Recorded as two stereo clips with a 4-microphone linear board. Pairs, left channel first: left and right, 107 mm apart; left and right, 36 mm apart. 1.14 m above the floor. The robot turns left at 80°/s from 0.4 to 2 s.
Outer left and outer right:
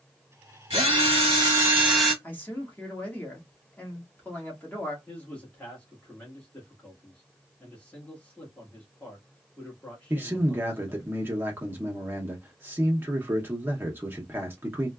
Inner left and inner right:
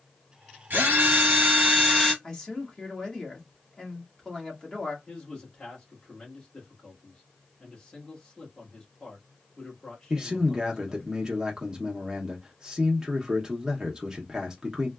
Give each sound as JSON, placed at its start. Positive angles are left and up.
{"t": 0.7, "sound": "a drill", "azimuth_deg": -75, "distance_m": 2.0}
{"t": 2.2, "sound": "a man speaking", "side_deg": 15, "distance_m": 1.6}
{"t": 5.1, "sound": "a man speaking", "side_deg": 15, "distance_m": 1.5}
{"t": 10.1, "sound": "a man speaking", "side_deg": -20, "distance_m": 0.7}